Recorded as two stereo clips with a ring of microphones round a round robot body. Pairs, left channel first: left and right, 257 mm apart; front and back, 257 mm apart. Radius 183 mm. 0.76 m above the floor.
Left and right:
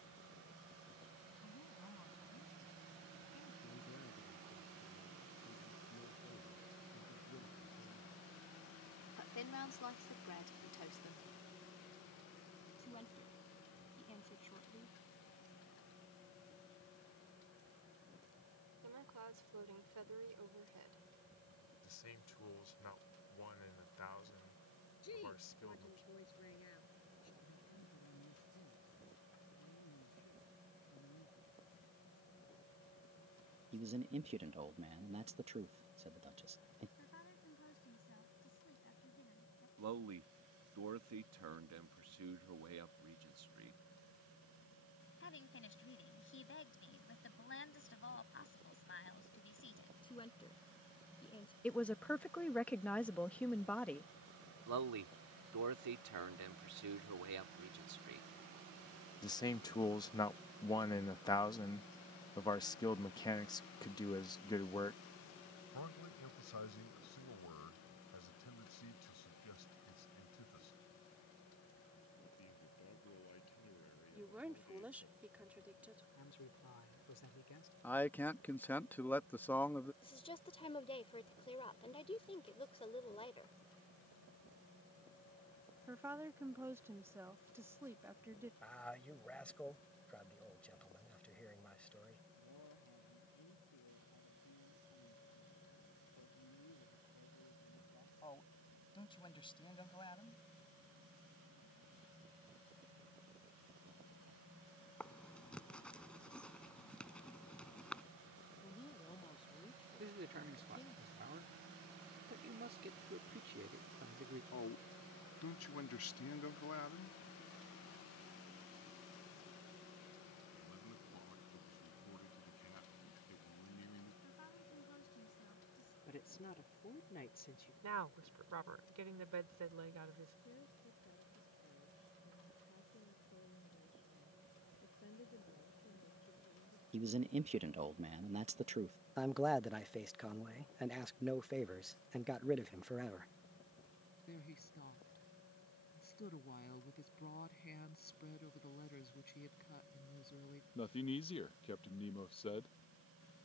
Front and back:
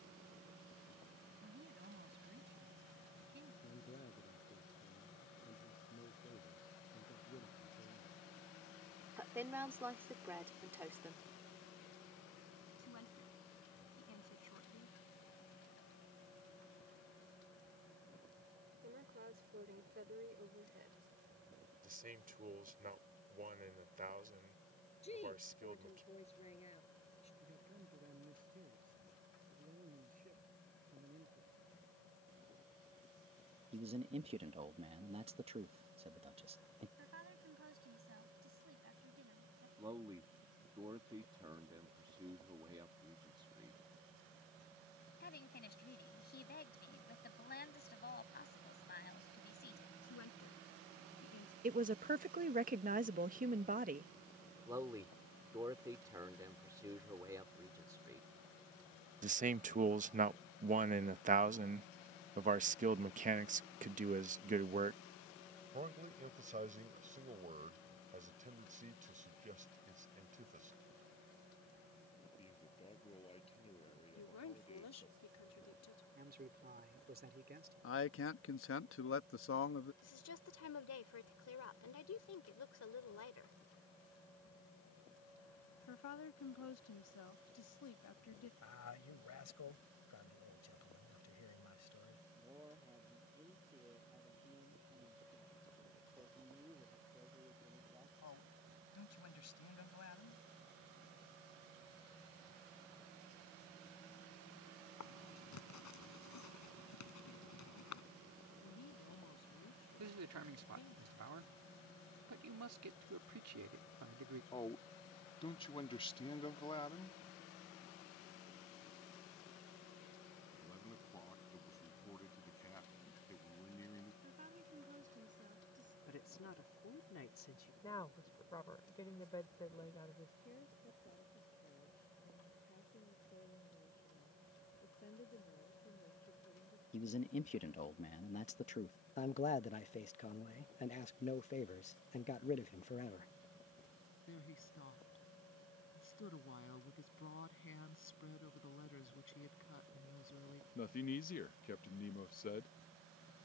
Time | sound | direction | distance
1.4 | a woman speaking | 135° left | ?
3.6 | a man speaking | 55° left | ?
9.2 | a woman speaking | 100° left | ?
12.8 | a woman speaking | 25° left | ?
18.8 | a woman speaking | 120° right | ?
21.8 | a man speaking | 125° left | ?
25.0 | a woman speaking | 65° left | ?
27.4 | a man speaking | 120° left | ?
33.7 | a man speaking | 135° right | ?
37.0 | a woman speaking | 150° left | ?
39.8 | a man speaking | 105° right | ?
45.2 | a woman speaking | 50° left | ?
50.0 | a woman speaking | 20° left | ?
51.6 | a woman speaking | 170° left | ?
54.7 | a man speaking | 100° right | ?
59.2 | a man speaking | 150° left | ?
65.7 | a man speaking | 120° left | ?
72.4 | a man speaking | 70° left | ?
74.2 | a woman speaking | 5° right | ?
76.2 | a man speaking | 125° left | ?
77.8 | a man speaking | 10° left | ?
80.0 | a woman speaking | 20° left | ?
85.9 | a woman speaking | 10° right | ?
88.6 | a man speaking | 5° left | ?
92.4 | a man speaking | 100° left | ?
98.2 | a man speaking | 20° left | ?
105.0 | writing | 5° left | ?
108.6 | a woman speaking | 20° left | ?
110.0 | a man speaking | 150° right | ?
114.5 | a man speaking | 70° left | ?
120.5 | a man speaking | 80° left | ?
124.2 | a woman speaking | 120° left | ?
126.1 | a woman speaking | 35° left | ?
127.8 | a woman speaking | 80° right | ?
130.4 | a woman speaking | 55° left | ?
136.9 | a man speaking | 45° right | ?
139.2 | a man speaking | 5° right | ?
144.3 | a woman speaking | 40° left | ?
150.8 | a man speaking | 35° left | ?